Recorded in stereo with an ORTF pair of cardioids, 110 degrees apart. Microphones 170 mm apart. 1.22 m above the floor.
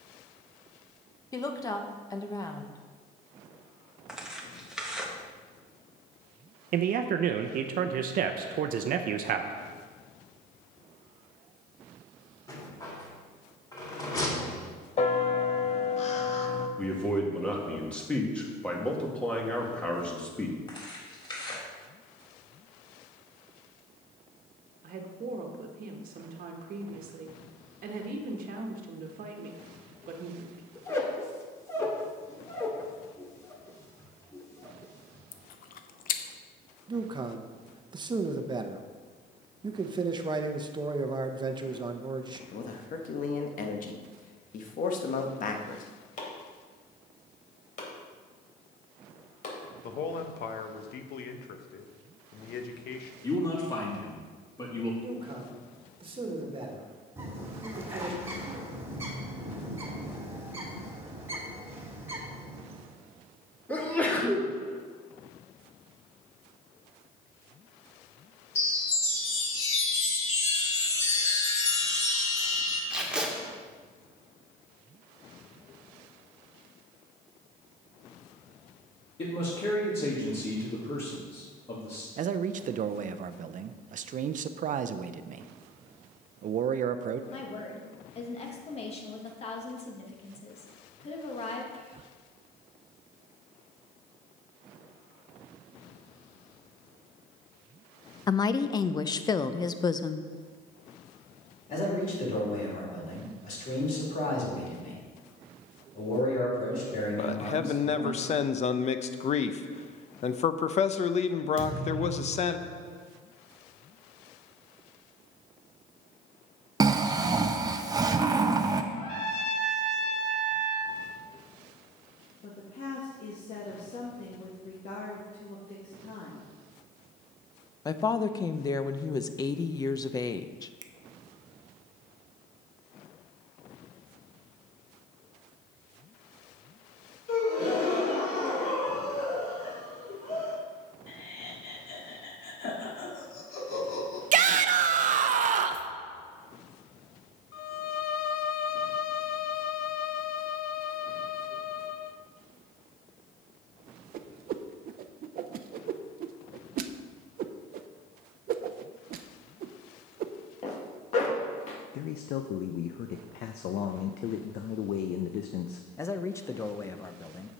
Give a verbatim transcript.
He looked up and around. In the afternoon, he turned his steps towards his nephew's house. We avoid monotony in speech by multiplying our powers to speak. I had quarreled with him some time previously, and had even challenged him to fight me, but he refused. No, Khan. The sooner the better. You can finish writing the story of our adventures on board ship. With a Herculean energy, he forced them out backwards. The whole empire was deeply interested in the education. You will not find him, but you will... No, Khan. The sooner the better. It must carry its agency to the persons of the... As I reached the doorway of our building, a strange surprise awaited me. A warrior approached. My word is an exclamation with a thousand significances. Could have arrived... A mighty anguish filled his bosom. As I reached the doorway of our building, a strange surprise awaited me. A warrior approached bearing But heaven never sends unmixed grief. And for Professor Liedenbrock, there was a scent. But the past is said of something with regard to a fixed time. My father came there when he was eighty years of age. Very stealthily we heard it pass along until it died away in the distance. As I reached the doorway of our building,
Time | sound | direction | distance
1.3 | a woman speaking | 20° left | 1.2 m
4.1 | tearing paper | 5° right | 1.7 m
6.7 | a man speaking | 55° right | 0.6 m
12.5 | a rattle | 25° left | 3 m
15.0 | a bell | 40° left | 1.0 m
16.8 | a man speaking | 5° left | 1.9 m
20.7 | tearing paper | 30° left | 3.5 m
24.8 | a woman speaking | 55° right | 1.3 m
30.8 | a squeak | 15° left | 2 m
35.3 | chewing | 55° left | 0.7 m
36.9 | a man speaking | 25° right | 1.0 m
42.5 | a man speaking | 50° left | 1.4 m
46.2 | chopping | 50° left | 3 m
49.8 | a man speaking | 70° left | 1.2 m
53.2 | a man speaking | 20° left | 3 m
55.0 | a man speaking | 30° right | 2 m
57.2 | a bird | 15° right | 3 m
63.7 | a sneeze | 10° left | 3 m
68.5 | a chime | 45° left | 2 m
72.9 | tape being pulled | 5° right | 1.7 m
79.2 | a man speaking | 35° left | 2.5 m
82.2 | a man speaking | 50° right | 0.6 m
87.3 | a woman speaking | 40° left | 2 m
91.7 | whispering | 35° right | 0.6 m
98.3 | a woman speaking | 25° left | 0.6 m
101.7 | a man speaking | 55° left | 4.5 m
107.2 | a man speaking | 40° left | 0.7 m
111.6 | a thud | 55° left | 2.0 m
116.8 | snoring | 20° right | 0.6 m
118.9 | a trumpet | 60° left | 4.5 m
122.4 | a woman speaking | 45° left | 1.9 m
127.8 | a woman speaking | 25° left | 0.6 m
130.8 | a finger snap | 25° right | 0.6 m
137.3 | a gasp | 50° left | 4.5 m
141.1 | laughter | 60° left | 2.5 m
144.3 | a shout | 50° right | 0.8 m
147.5 | a violin | 65° left | 0.5 m
154.1 | a whoosh | 55° right | 0.6 m
160.6 | a zipper | 45° left | 1.9 m
161.9 | a man speaking | 70° left | 0.6 m
166.0 | a man speaking | 15° left | 0.7 m